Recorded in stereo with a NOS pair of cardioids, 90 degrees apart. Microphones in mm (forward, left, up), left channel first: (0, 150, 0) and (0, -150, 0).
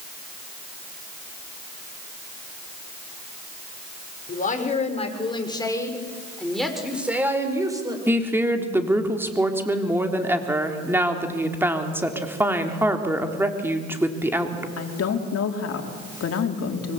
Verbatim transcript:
You lie here in my cooling shade, and yet you say I am useless. He feared the brutal sportsman more than ever, now that he had found such a fine harbor of refuge with the outdoors. I don't know how, but I'm going to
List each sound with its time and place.
4.3 s a woman speaking: 30° left, 5.5 m; by 8.0 s 15° right, 6.5 m
8.1 s a woman speaking: 10° right, 3.5 m
14.8 s a woman speaking: 60° left, 4.5 m